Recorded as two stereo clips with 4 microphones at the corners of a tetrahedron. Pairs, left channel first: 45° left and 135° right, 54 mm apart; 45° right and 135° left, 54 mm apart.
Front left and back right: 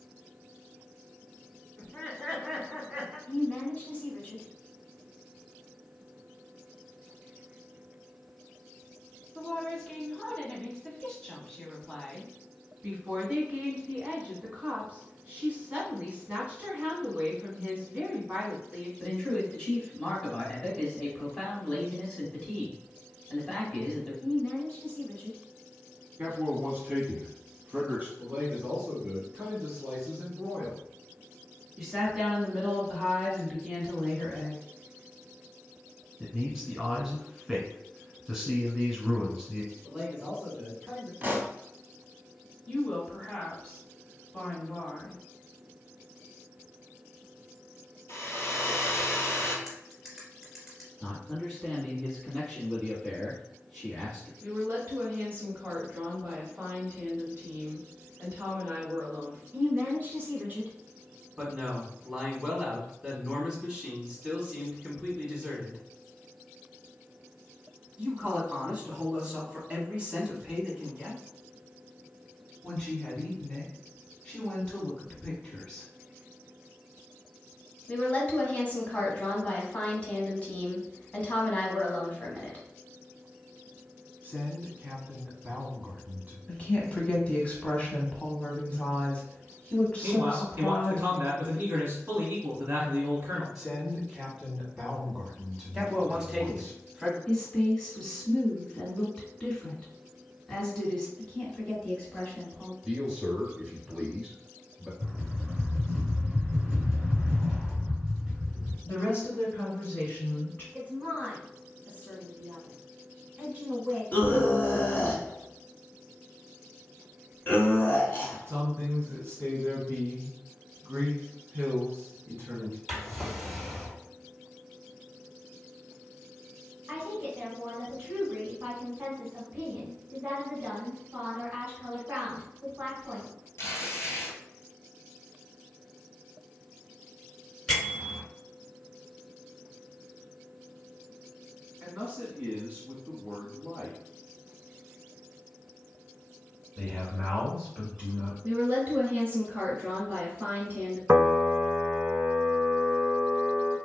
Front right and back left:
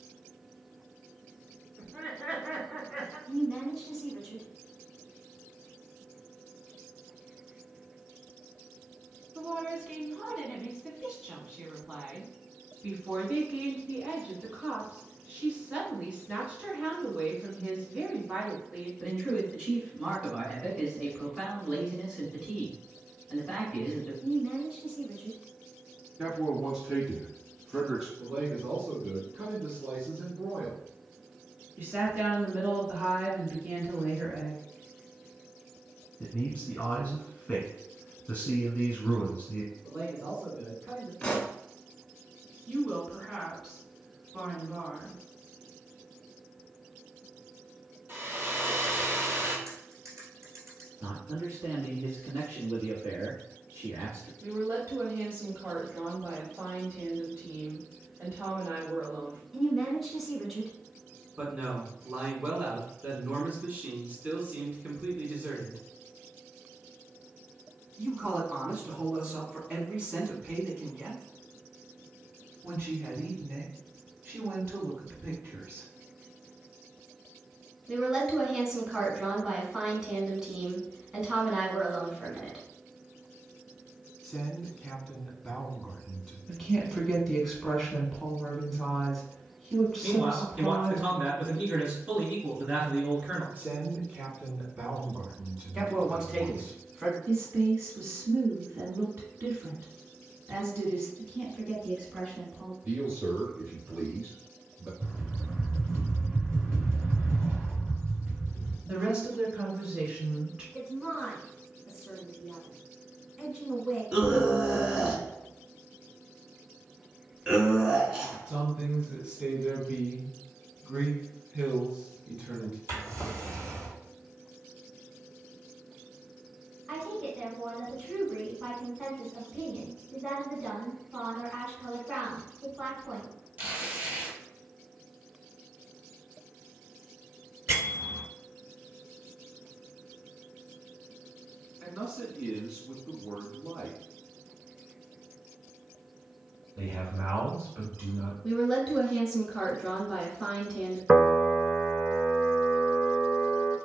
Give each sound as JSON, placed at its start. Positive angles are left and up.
{"t": 1.8, "sound": "laughter", "azimuth_deg": 95, "distance_m": 1.7}
{"t": 3.3, "sound": "a woman speaking", "azimuth_deg": 60, "distance_m": 1.5}
{"t": 9.3, "sound": "a woman speaking", "azimuth_deg": 95, "distance_m": 1.0}
{"t": 12.8, "sound": "a woman speaking", "azimuth_deg": 180, "distance_m": 1.5}
{"t": 19.0, "sound": "a man speaking", "azimuth_deg": 90, "distance_m": 1.6}
{"t": 24.2, "sound": "a woman speaking", "azimuth_deg": 85, "distance_m": 1.6}
{"t": 26.2, "sound": "a man speaking", "azimuth_deg": -155, "distance_m": 1.8}
{"t": 28.2, "sound": "a man speaking", "azimuth_deg": 165, "distance_m": 1.2}
{"t": 31.8, "sound": "a woman speaking", "azimuth_deg": 150, "distance_m": 1.6}
{"t": 36.2, "sound": "a man speaking", "azimuth_deg": -55, "distance_m": 1.5}
{"t": 39.8, "sound": "a man speaking", "azimuth_deg": 160, "distance_m": 1.4}
{"t": 41.2, "sound": "a pop", "azimuth_deg": -110, "distance_m": 0.8}
{"t": 42.7, "sound": "a woman speaking", "azimuth_deg": 75, "distance_m": 1.3}
{"t": 48.1, "sound": "a hair dryer", "azimuth_deg": 85, "distance_m": 0.9}
{"t": 49.7, "sound": "cutlery clinking", "azimuth_deg": 145, "distance_m": 1.9}
{"t": 51.0, "sound": "a man speaking", "azimuth_deg": 140, "distance_m": 1.6}
{"t": 54.4, "sound": "a woman speaking", "azimuth_deg": 175, "distance_m": 1.8}
{"t": 59.5, "sound": "a woman speaking", "azimuth_deg": -140, "distance_m": 1.4}
{"t": 61.4, "sound": "a man speaking", "azimuth_deg": 160, "distance_m": 1.3}
{"t": 68.0, "sound": "a man speaking", "azimuth_deg": 180, "distance_m": 1.3}
{"t": 72.6, "sound": "a woman speaking", "azimuth_deg": 115, "distance_m": 1.7}
{"t": 77.9, "sound": "a woman speaking", "azimuth_deg": 65, "distance_m": 1.1}
{"t": 84.2, "sound": "a man speaking", "azimuth_deg": -130, "distance_m": 1.2}
{"t": 86.5, "sound": "a woman speaking", "azimuth_deg": 40, "distance_m": 1.1}
{"t": 90.0, "sound": "a man speaking", "azimuth_deg": -170, "distance_m": 1.6}
{"t": 93.5, "sound": "a man speaking", "azimuth_deg": 150, "distance_m": 1.4}
{"t": 95.7, "sound": "a man speaking", "azimuth_deg": 180, "distance_m": 1.0}
{"t": 97.3, "sound": "a woman speaking", "azimuth_deg": 120, "distance_m": 2.0}
{"t": 101.2, "sound": "a woman speaking", "azimuth_deg": 95, "distance_m": 1.7}
{"t": 102.8, "sound": "a man speaking", "azimuth_deg": 130, "distance_m": 1.8}
{"t": 105.0, "sound": "a rattle", "azimuth_deg": 160, "distance_m": 1.9}
{"t": 108.8, "sound": "a woman speaking", "azimuth_deg": 70, "distance_m": 1.8}
{"t": 110.7, "sound": "a woman speaking", "azimuth_deg": -150, "distance_m": 1.6}
{"t": 114.1, "sound": "a scream", "azimuth_deg": 75, "distance_m": 1.5}
{"t": 118.5, "sound": "a man speaking", "azimuth_deg": -165, "distance_m": 1.8}
{"t": 122.9, "sound": "a drawer", "azimuth_deg": 135, "distance_m": 1.9}
{"t": 126.9, "sound": "a woman speaking", "azimuth_deg": -170, "distance_m": 1.4}
{"t": 133.6, "sound": "tearing paper", "azimuth_deg": 80, "distance_m": 1.4}
{"t": 137.7, "sound": "a bell", "azimuth_deg": 125, "distance_m": 1.8}
{"t": 141.8, "sound": "a man speaking", "azimuth_deg": -155, "distance_m": 1.7}
{"t": 146.8, "sound": "a man speaking", "azimuth_deg": 165, "distance_m": 1.8}
{"t": 148.4, "sound": "a woman speaking", "azimuth_deg": -145, "distance_m": 1.6}
{"t": 151.1, "sound": "a piano", "azimuth_deg": -165, "distance_m": 0.9}